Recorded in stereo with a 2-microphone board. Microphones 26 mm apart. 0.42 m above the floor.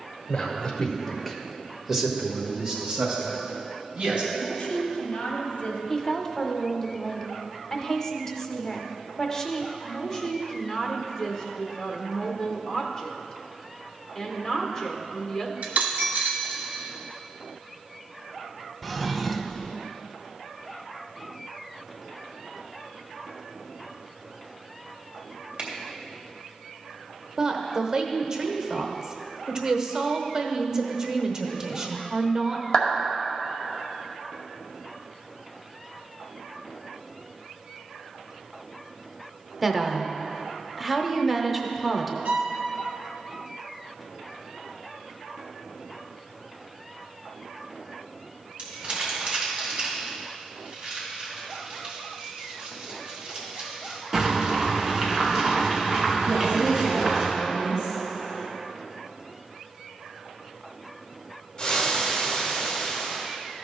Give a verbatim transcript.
No, I think think to sit there with the least necessity. Yes. What she cannot exist. He felt for the old lady, and hastened to see her, but she Motion cannot exist without a mobile object, and an object, on the other But the latent dream thoughts, which we have solved by means of the dream interpretation, are not that eye. How do you manage with Pod? Yes, it is that way, Morpheus.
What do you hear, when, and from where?
0.3 s a man speaking: 35° left (ahead or behind), 1.6 m; by 4.2 s 50° right (ahead or behind), 3 m
4.3 s a woman speaking: 50° left (ahead or behind), 2.5 m
5.9 s a woman speaking: 20° left (ahead or behind), 0.9 m
9.8 s a woman speaking: 15° left (ahead or behind), 1.3 m
15.6 s a dropped coin: 85° right, 1.4 m
18.8 s a drawer: centre (ahead or behind), 0.7 m
25.6 s a finger snap: 45° right (ahead or behind), 1.9 m
27.4 s a woman speaking: 30° right (ahead or behind), 1.1 m
32.7 s a clap: 25° left (ahead or behind), 1.9 m
39.6 s a woman speaking: 5° right (ahead or behind), 0.9 m
42.2 s a violin: 80° right, 1.5 m
48.6 s crumpling: 45° right (ahead or behind), 3 m
54.1 s boiling: 25° right (ahead or behind), 2.5 m
56.3 s a woman speaking: 30° right (ahead or behind), 3 m
61.6 s frying: 30° left (ahead or behind), 1.6 m